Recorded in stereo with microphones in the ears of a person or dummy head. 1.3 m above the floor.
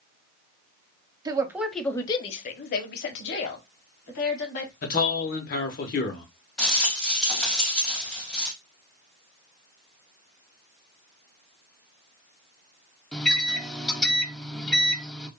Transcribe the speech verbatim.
who were poor people who did these things, they would be sent to jail. But they are done by a tall and powerful hero.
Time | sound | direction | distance
1.2 | a woman speaking | 20° right (ahead or behind) | 0.6 m
4.8 | a man speaking | 50° left (ahead or behind) | 0.7 m
6.6 | a rattle | 5° left (ahead or behind) | 1.3 m
13.1 | a microwave | 5° left (ahead or behind) | 0.6 m